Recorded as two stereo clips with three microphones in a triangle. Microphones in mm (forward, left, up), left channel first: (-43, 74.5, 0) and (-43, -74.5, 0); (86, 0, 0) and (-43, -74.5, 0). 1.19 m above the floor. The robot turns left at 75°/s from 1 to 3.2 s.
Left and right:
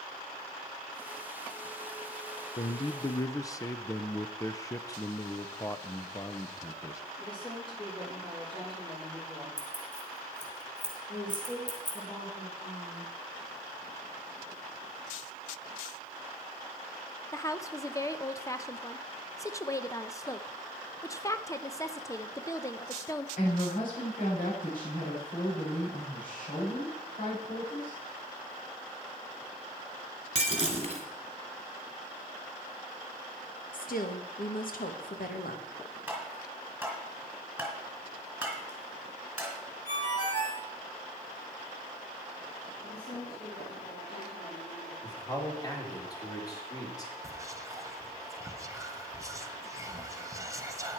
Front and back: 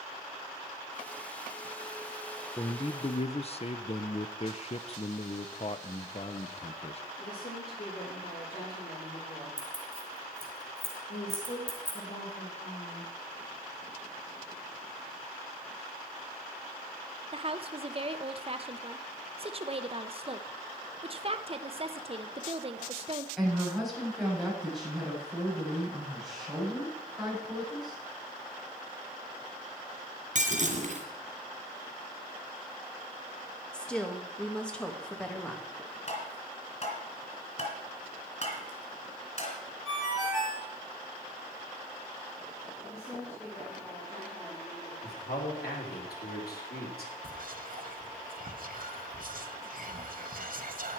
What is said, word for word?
For indeed the river saved them with their ships when they were caught in violent tempest. The same to be written by a gentleman in the war. We escaped the battle army. The house was a very old-fashioned one, situated on a slope, which fact had necessitated the building of a stone. And her husband found out that she had a fleur-de-lis on her shoulder? Cried Porthos. Still, we must hope for better luck. With hollow avenues through its streets.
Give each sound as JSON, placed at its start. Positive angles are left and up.
{"t": 2.6, "sound": "a man speaking", "azimuth_deg": 85, "distance_m": 0.6}
{"t": 7.2, "sound": "a woman speaking", "azimuth_deg": 35, "distance_m": 5.5}
{"t": 9.6, "sound": "keys jangling", "azimuth_deg": -150, "distance_m": 2.5}
{"t": 11.1, "sound": "a woman speaking", "azimuth_deg": 30, "distance_m": 3.0}
{"t": 17.3, "sound": "a woman speaking", "azimuth_deg": 160, "distance_m": 0.7}
{"t": 23.4, "sound": "a woman speaking", "azimuth_deg": 120, "distance_m": 7.5}
{"t": 30.4, "sound": "breaking glass", "azimuth_deg": -130, "distance_m": 2.0}
{"t": 33.7, "sound": "a woman speaking", "azimuth_deg": 115, "distance_m": 1.5}
{"t": 36.1, "sound": "tapping", "azimuth_deg": -10, "distance_m": 2.5}
{"t": 39.9, "sound": "a ringtone", "azimuth_deg": 125, "distance_m": 6.0}
{"t": 42.8, "sound": "a woman speaking", "azimuth_deg": 100, "distance_m": 3.5}
{"t": 45.0, "sound": "a man speaking", "azimuth_deg": 25, "distance_m": 2.5}
{"t": 47.2, "sound": "whispering", "azimuth_deg": -160, "distance_m": 1.1}